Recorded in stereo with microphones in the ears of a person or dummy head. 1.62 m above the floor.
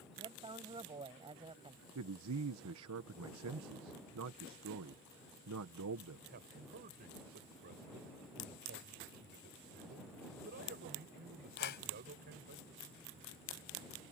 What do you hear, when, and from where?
0.2 s a man speaking: 20° right (ahead or behind)
1.9 s a man speaking: 85° right
6.3 s a man speaking: 50° right (ahead or behind)
11.6 s a whoosh: 55° left (ahead or behind)